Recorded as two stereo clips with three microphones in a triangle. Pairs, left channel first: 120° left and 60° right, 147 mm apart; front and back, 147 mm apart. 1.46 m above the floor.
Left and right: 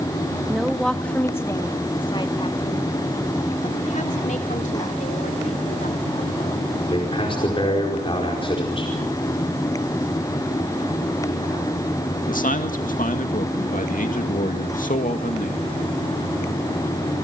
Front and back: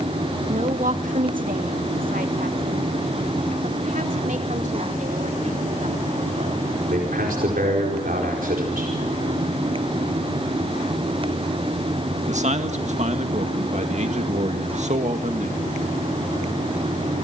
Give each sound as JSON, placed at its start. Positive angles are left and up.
{"t": 0.5, "sound": "a woman speaking", "azimuth_deg": -145, "distance_m": 1.8}
{"t": 6.9, "sound": "a man speaking", "azimuth_deg": 170, "distance_m": 4.5}
{"t": 12.3, "sound": "a man speaking", "azimuth_deg": 140, "distance_m": 2.0}